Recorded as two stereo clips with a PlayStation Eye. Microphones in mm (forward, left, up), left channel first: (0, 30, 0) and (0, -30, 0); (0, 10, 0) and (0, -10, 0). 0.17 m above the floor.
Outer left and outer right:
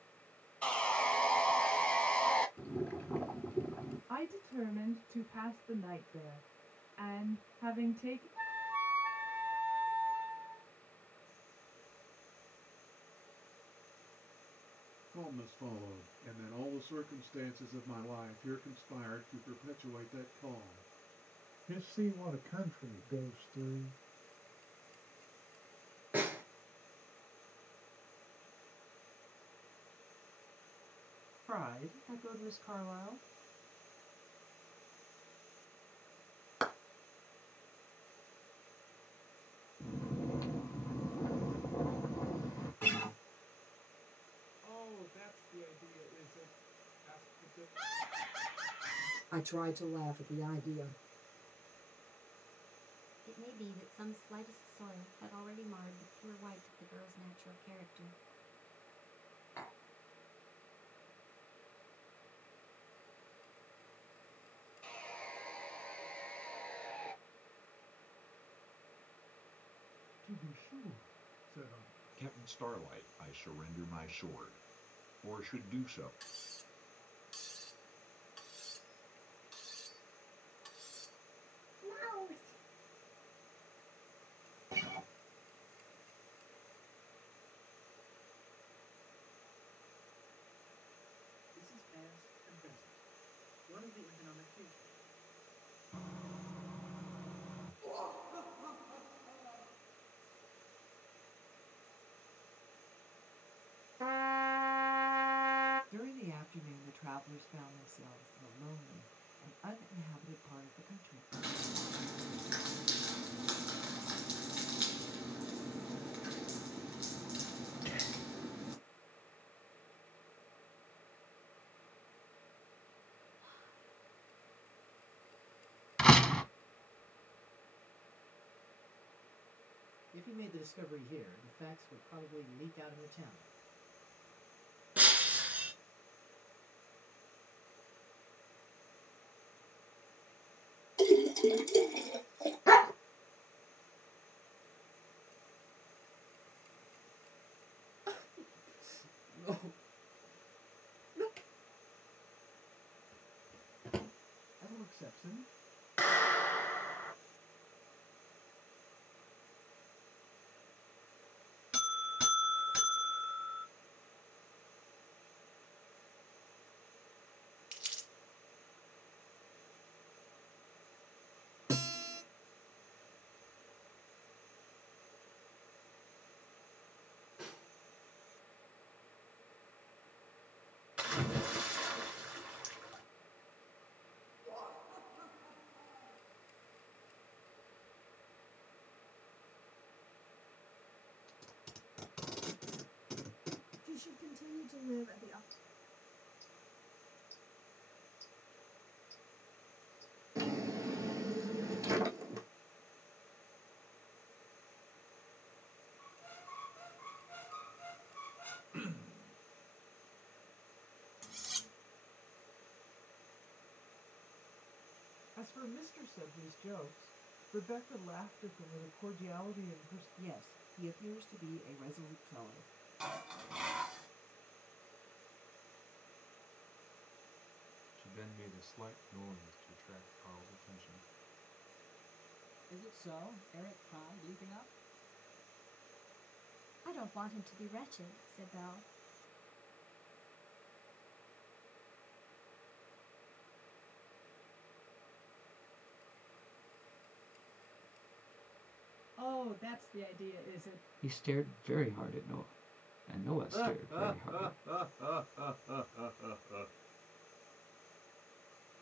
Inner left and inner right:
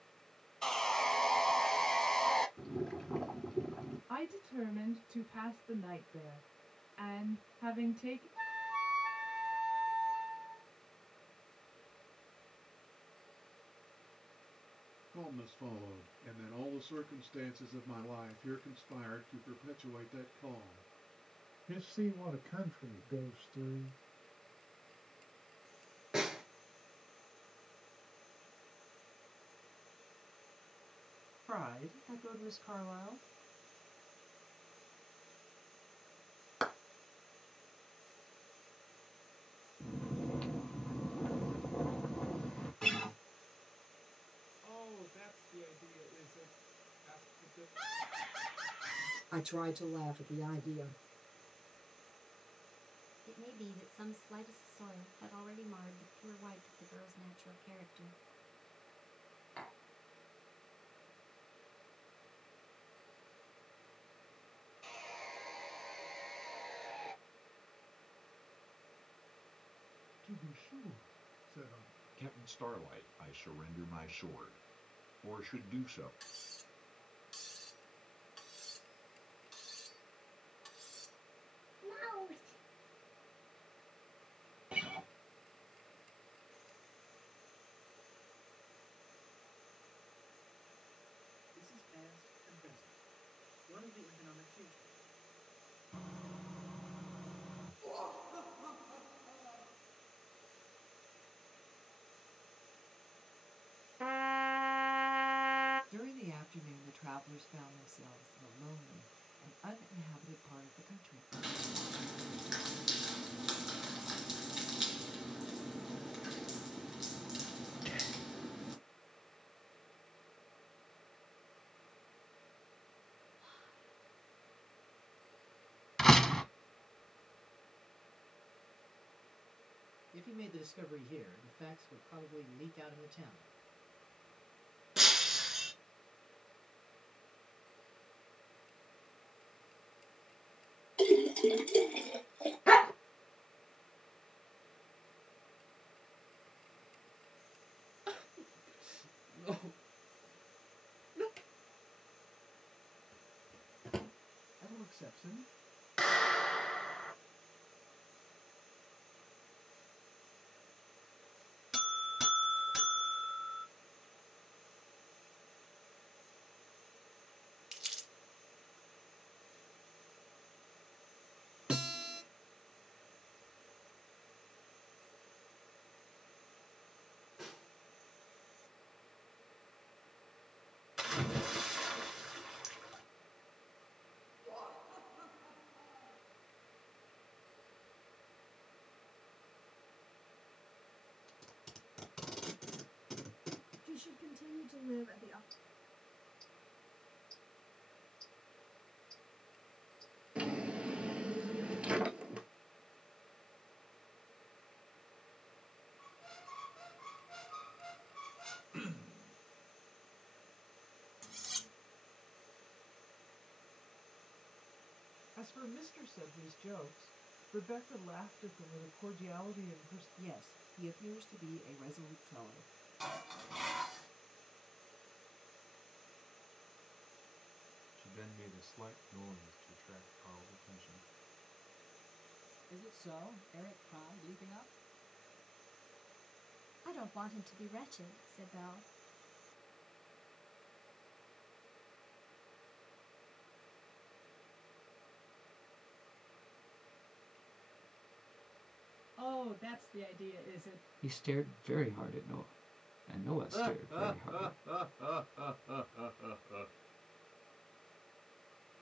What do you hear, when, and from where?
0.6 s sawing: 20° left (ahead or behind), 0.7 m
2.6 s boiling: 25° left (ahead or behind), 2.5 m
4.1 s a woman speaking: 40° right (ahead or behind), 1.5 m
8.4 s a flute: 35° right (ahead or behind), 0.5 m
15.1 s a man speaking: 30° right (ahead or behind), 1.7 m
21.7 s a man speaking: 35° right (ahead or behind), 2.5 m
26.1 s a snare drum: 30° right (ahead or behind), 1.2 m
31.5 s a woman speaking: 25° right (ahead or behind), 1.1 m
36.6 s a clap: centre (ahead or behind), 1.5 m
39.8 s snoring: 65° left (ahead or behind), 1.1 m
42.8 s a guitar: 35° left (ahead or behind), 1.8 m
44.6 s a woman speaking: 35° left (ahead or behind), 1.6 m
47.8 s laughter: 5° right (ahead or behind), 1.7 m
49.3 s a woman speaking: 40° right (ahead or behind), 2 m
53.3 s a woman speaking: 20° right (ahead or behind), 1.5 m
59.6 s tapping: 45° left (ahead or behind), 1.5 m
64.8 s sawing: 20° left (ahead or behind), 0.6 m
70.2 s a man speaking: 35° right (ahead or behind), 1.3 m
72.2 s a man speaking: 5° right (ahead or behind), 1.3 m
76.2 s cutlery clinking: 5° left (ahead or behind), 1.0 m
81.8 s a child speaking: 45° right (ahead or behind), 2.5 m
84.7 s a guitar: 65° right (ahead or behind), 0.7 m
91.5 s a man speaking: 20° right (ahead or behind), 2.5 m
95.9 s a microwave: 25° left (ahead or behind), 1.1 m
97.8 s laughter: 25° right (ahead or behind), 2 m
104.0 s a trumpet: 75° right (ahead or behind), 0.6 m
105.9 s a woman speaking: 35° right (ahead or behind), 1.2 m
111.3 s dripping: 15° right (ahead or behind), 3 m
117.8 s whispering: 40° left (ahead or behind), 1.8 m
123.4 s whispering: 45° right (ahead or behind), 2.5 m
126.0 s a door slam: 15° left (ahead or behind), 0.7 m
130.1 s a man speaking: 40° right (ahead or behind), 1.6 m
135.0 s breaking glass: 25° right (ahead or behind), 0.6 m
141.0 s a splash: 80° left, 1.5 m
142.7 s a dog barking: 70° left (ahead or behind), 1.1 m
148.1 s crying: 55° right (ahead or behind), 0.9 m
151.4 s a drawer: 10° left (ahead or behind), 1.1 m
154.6 s a man speaking: 30° right (ahead or behind), 1.6 m
156.0 s a clap: 30° left (ahead or behind), 1.8 m
161.7 s a buzzer: 15° right (ahead or behind), 3 m
167.7 s crumpling: 15° right (ahead or behind), 2 m
171.7 s a guitar: 55° right (ahead or behind), 1.8 m
177.4 s a snare drum: 5° right (ahead or behind), 1.6 m
181.0 s a splash: 20° right (ahead or behind), 2.5 m
184.4 s laughter: 55° right (ahead or behind), 2.5 m
191.3 s tape being pulled: 10° left (ahead or behind), 1.8 m
193.8 s a woman speaking: 60° right (ahead or behind), 3 m
195.5 s ticking: 35° left (ahead or behind), 1.9 m
200.3 s a drawer: 65° right (ahead or behind), 0.9 m
206.0 s a squeak: 30° left (ahead or behind), 0.7 m
208.7 s throat clearing: 25° right (ahead or behind), 1.1 m
211.2 s cutlery clinking: centre (ahead or behind), 0.7 m
215.4 s a woman speaking: 40° left (ahead or behind), 1.3 m
220.2 s a woman speaking: 25° right (ahead or behind), 1.3 m
223.0 s dishes clattering: 10° right (ahead or behind), 1.0 m
228.0 s a man speaking: 5° left (ahead or behind), 1.0 m
232.7 s a man speaking: 15° left (ahead or behind), 1.2 m
236.8 s a woman speaking: 20° left (ahead or behind), 1.2 m
249.2 s a woman speaking: 40° right (ahead or behind), 2.5 m
251.0 s a man speaking: 20° left (ahead or behind), 1.2 m
253.5 s laughter: 35° right (ahead or behind), 1.4 m